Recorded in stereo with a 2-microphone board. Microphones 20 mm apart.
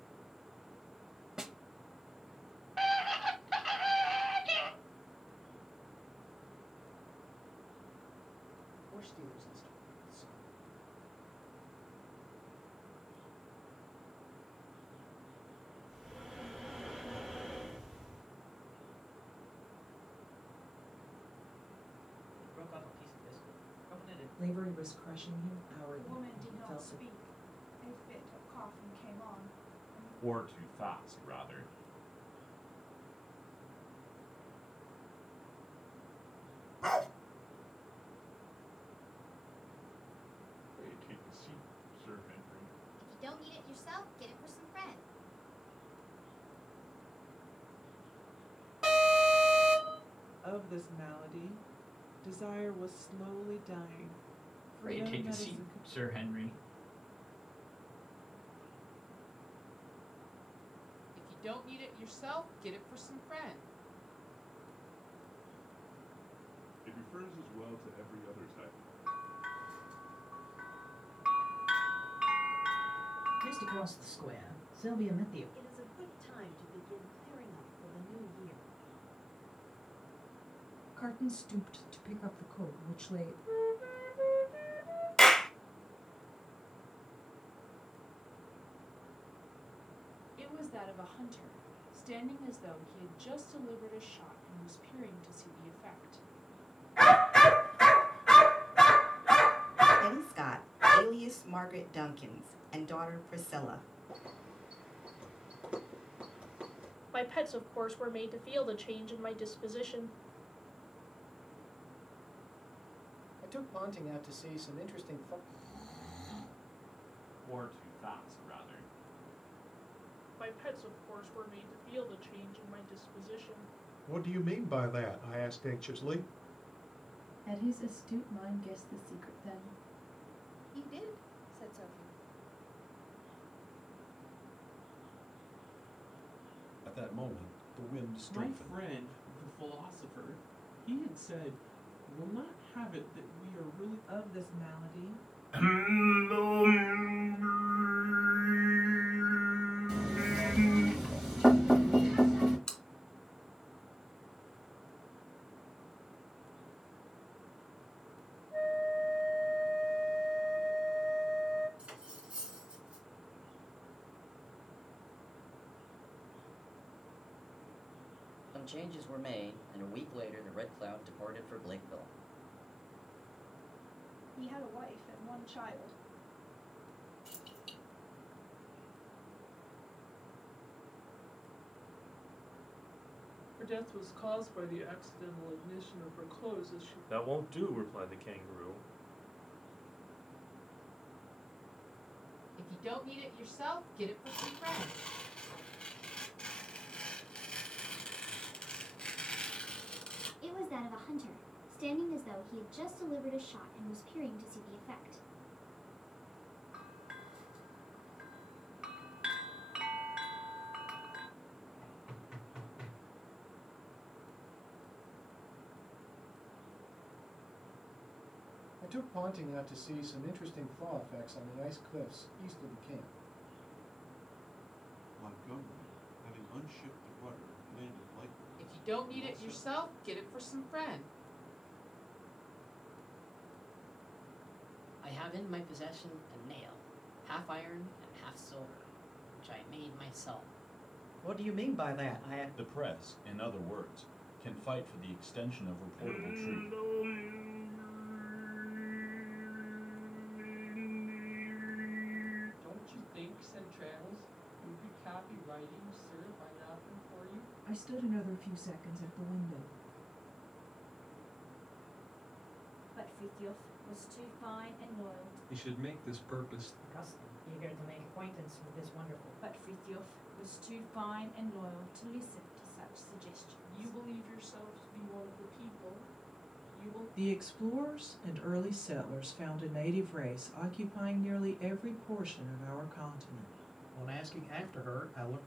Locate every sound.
1.4 s a snare drum: 25° right (ahead or behind), 0.6 m
2.8 s a scream: 15° right (ahead or behind), 1.7 m
8.9 s a man speaking: 10° left (ahead or behind), 2.5 m
15.9 s breathing: 20° right (ahead or behind), 3.5 m
22.4 s a man speaking: 40° right (ahead or behind), 1.8 m
24.4 s a woman speaking: 35° right (ahead or behind), 1.9 m
26.0 s a woman speaking: 15° left (ahead or behind), 2.5 m
30.2 s a man speaking: 25° left (ahead or behind), 1.8 m
36.8 s a dog barking: 10° left (ahead or behind), 1.3 m
40.8 s a man speaking: 10° right (ahead or behind), 3.5 m
43.0 s a woman speaking: 5° right (ahead or behind), 2 m
48.8 s an alarm: 25° right (ahead or behind), 3.5 m
50.4 s a woman speaking: 30° right (ahead or behind), 1.3 m
54.9 s a man speaking: 10° left (ahead or behind), 3 m
61.2 s a woman speaking: 35° right (ahead or behind), 1.0 m
66.8 s a man speaking: 45° right (ahead or behind), 2.5 m
69.1 s a bell: 55° right (ahead or behind), 1.2 m
73.4 s a man speaking: 30° right (ahead or behind), 2.5 m
75.5 s a woman speaking: 25° left (ahead or behind), 1.9 m
81.0 s a woman speaking: 40° left (ahead or behind), 1.3 m
83.5 s a flute: 40° right (ahead or behind), 3 m
85.2 s a clap: 20° left (ahead or behind), 0.9 m
90.4 s a woman speaking: 35° right (ahead or behind), 1.4 m
97.0 s a dog barking: 20° left (ahead or behind), 1.5 m
100.0 s a woman speaking: 5° right (ahead or behind), 1.4 m
104.1 s keys jangling: 50° right (ahead or behind), 2.5 m
107.1 s a woman speaking: 20° left (ahead or behind), 1.0 m
113.4 s a man speaking: 5° left (ahead or behind), 1.0 m
115.5 s snoring: 30° left (ahead or behind), 1.3 m
117.5 s a man speaking: centre (ahead or behind), 3 m
120.4 s a woman speaking: 10° right (ahead or behind), 0.9 m
124.1 s a man speaking: 25° left (ahead or behind), 0.9 m
127.5 s a woman speaking: 40° right (ahead or behind), 3 m
130.7 s a woman speaking: 15° left (ahead or behind), 0.9 m
136.8 s a man speaking: 5° left (ahead or behind), 0.9 m
138.3 s a man speaking: 55° right (ahead or behind), 3 m
144.1 s a woman speaking: centre (ahead or behind), 3 m
145.5 s singing: 50° right (ahead or behind), 2 m
149.9 s knocking: 20° right (ahead or behind), 3.5 m
152.7 s chewing: 30° left (ahead or behind), 1.9 m
158.5 s a flute: 15° left (ahead or behind), 2 m
161.8 s cutlery clinking: 70° right (ahead or behind), 2 m
168.5 s a man speaking: 5° right (ahead or behind), 0.9 m
174.4 s a woman speaking: 15° right (ahead or behind), 2.5 m
177.2 s keys jangling: 15° right (ahead or behind), 3 m
183.6 s a woman speaking: 10° right (ahead or behind), 1.5 m
187.1 s a man speaking: 10° right (ahead or behind), 0.9 m
192.6 s a woman speaking: 60° right (ahead or behind), 2.5 m
194.3 s tearing paper: 55° left (ahead or behind), 1.1 m
200.4 s a woman speaking: 45° right (ahead or behind), 2.5 m
206.7 s a bell: 45° right (ahead or behind), 0.9 m
211.8 s knocking: 40° right (ahead or behind), 3 m
218.8 s a man speaking: 30° right (ahead or behind), 2 m
225.2 s a man speaking: centre (ahead or behind), 2 m
228.6 s a woman speaking: 15° left (ahead or behind), 0.9 m
235.0 s a man speaking: 15° right (ahead or behind), 1.2 m
241.2 s a man speaking: 20° right (ahead or behind), 1.1 m
242.6 s a man speaking: 30° left (ahead or behind), 1.1 m
246.0 s singing: 50° right (ahead or behind), 0.9 m
252.6 s a woman speaking: 50° right (ahead or behind), 2 m
257.7 s a woman speaking: 40° right (ahead or behind), 3.5 m
263.0 s a woman speaking: 5° right (ahead or behind), 2 m
265.5 s a man speaking: 40° right (ahead or behind), 3 m
266.8 s a man speaking: 5° right (ahead or behind), 1.5 m
269.4 s a woman speaking: 50° right (ahead or behind), 2 m
273.7 s a woman speaking: 10° right (ahead or behind), 3 m
277.2 s a woman speaking: 40° right (ahead or behind), 2.0 m
283.9 s a man speaking: 15° left (ahead or behind), 1.3 m